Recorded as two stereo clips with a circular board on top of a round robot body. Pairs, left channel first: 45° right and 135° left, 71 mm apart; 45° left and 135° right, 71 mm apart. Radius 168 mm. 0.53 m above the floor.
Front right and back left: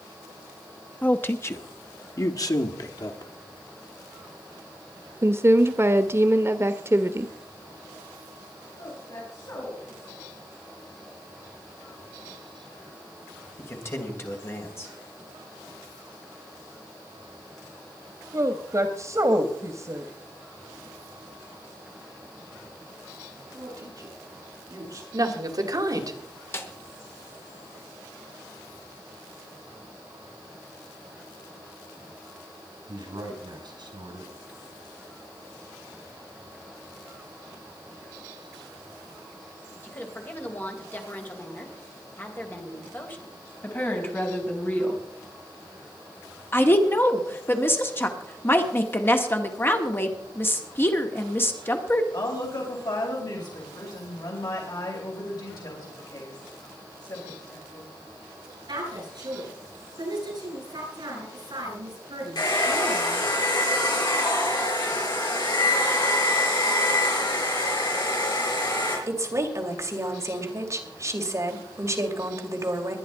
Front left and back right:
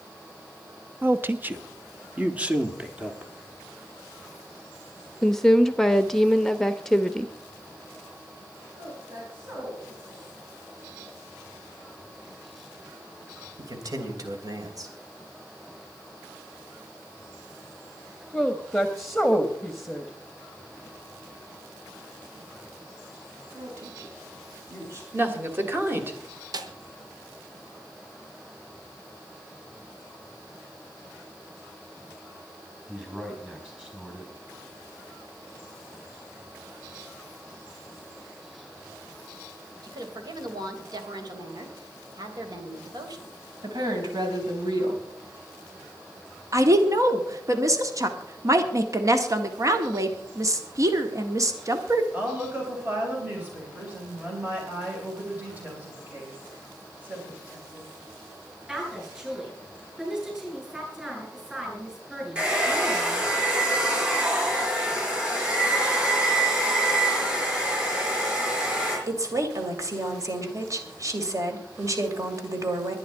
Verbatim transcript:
I'll teach you. You'd soon pick up. Consumed by a demon of activity. He continued to advance. Oh, that's so, he said. Nothing of the kind. He's right next, snorted. You could have forgiven the want of deferential manner had there been any devotion. Apparent rather than real. I didn't know, but Missus Chuck might make a nest on the ground the way Miss Peter and Miss Jumper. I'll look up a file of newspapers and run my eye over the details of the case. Simply Athos, truly. When Mister Toomey sat down at the side of Miss Purdy, "It's late, Alexey Alexandrovitch," she said when she had gone through the doorway.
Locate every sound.
1.0 s a man speaking: 95° right, 1.2 m; by 3.3 s 60° right, 2 m
5.2 s a woman speaking: 125° left, 1.0 m
8.8 s a woman speaking: 75° right, 5.5 m
13.6 s a man speaking: 100° right, 3 m
18.3 s a woman speaking: 135° left, 1.6 m
23.5 s a man speaking: straight behind, 7 m
25.1 s a woman speaking: 170° left, 2.5 m
26.5 s a snare drum: 105° right, 1.4 m
32.9 s a man speaking: 150° left, 4.5 m
39.8 s a woman speaking: 110° right, 3 m
43.6 s a woman speaking: 110° right, 4 m
46.5 s a woman speaking: 100° right, 1.9 m
52.1 s a woman speaking: 70° right, 4 m
58.7 s a woman speaking: 145° left, 8.5 m
62.4 s a hair dryer: 60° right, 5.5 m
69.1 s a woman speaking: 175° right, 2.5 m